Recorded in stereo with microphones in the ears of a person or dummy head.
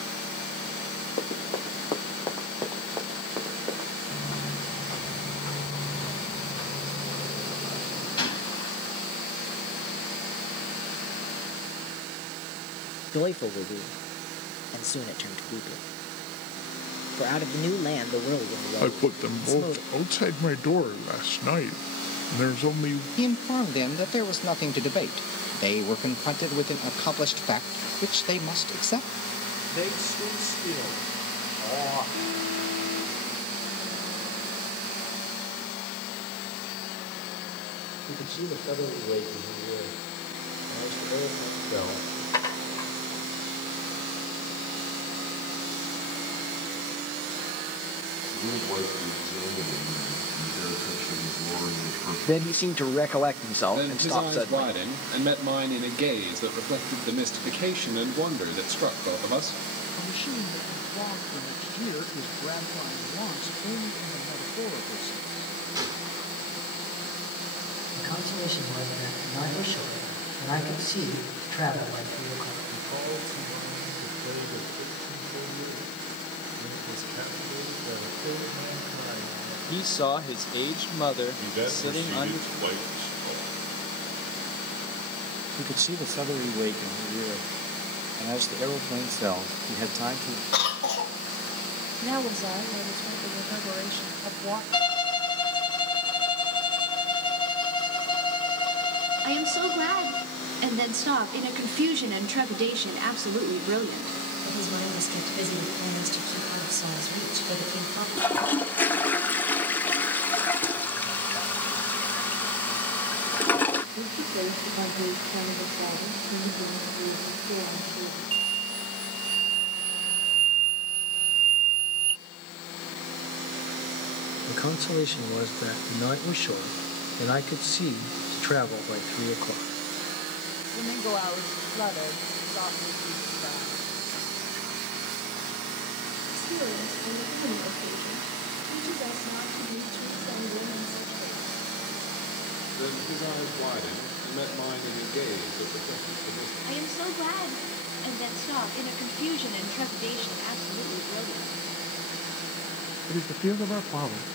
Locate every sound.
1.2 s running footsteps: 40° left (ahead or behind), 3 m; by 3.9 s 15° right (ahead or behind), 5 m
4.1 s footsteps: 30° left (ahead or behind), 5 m; by 8.1 s 25° left (ahead or behind), 10.5 m
8.2 s a gunshot: 30° left (ahead or behind), 2 m
13.1 s a man speaking: 35° left (ahead or behind), 0.6 m
18.8 s a man speaking: 50° left (ahead or behind), 0.7 m
23.2 s a man speaking: 30° left (ahead or behind), 1.2 m
29.7 s a man speaking: 20° left (ahead or behind), 4 m
32.1 s an alarm: 60° right (ahead or behind), 7.5 m
38.1 s a man speaking: 55° left (ahead or behind), 3 m
42.3 s dishes clattering: 25° left (ahead or behind), 3 m
48.3 s a man speaking: 10° right (ahead or behind), 9 m
52.3 s a man speaking: 15° left (ahead or behind), 0.7 m
53.7 s a man speaking: 45° right (ahead or behind), 2.5 m
60.0 s a man speaking: 30° left (ahead or behind), 1.3 m
65.8 s a gunshot: 20° right (ahead or behind), 2 m
68.0 s a man speaking: 20° left (ahead or behind), 10 m
72.7 s a man speaking: 50° right (ahead or behind), 6 m
79.7 s a man speaking: 20° left (ahead or behind), 0.9 m
81.4 s a man speaking: 50° right (ahead or behind), 5.5 m
85.6 s a man speaking: 20° right (ahead or behind), 1.4 m
90.5 s a cough: 60° left (ahead or behind), 1.1 m
92.0 s a woman speaking: 10° right (ahead or behind), 2.5 m
94.7 s a violin: 30° left (ahead or behind), 1.4 m
99.2 s a woman speaking: 65° right (ahead or behind), 2.5 m
104.5 s a woman speaking: 50° right (ahead or behind), 8 m
108.2 s a toilet flushing: 10° left (ahead or behind), 0.5 m
114.0 s a woman speaking: 50° right (ahead or behind), 4 m
118.3 s an explosion: 40° right (ahead or behind), 1.4 m
124.5 s a man speaking: 60° left (ahead or behind), 1.5 m
130.6 s a woman speaking: 35° left (ahead or behind), 1.0 m
136.3 s a woman speaking: 65° right (ahead or behind), 4 m
142.8 s a man speaking: 55° left (ahead or behind), 3 m
146.7 s a woman speaking: 40° left (ahead or behind), 3 m
153.1 s a man speaking: 15° left (ahead or behind), 0.9 m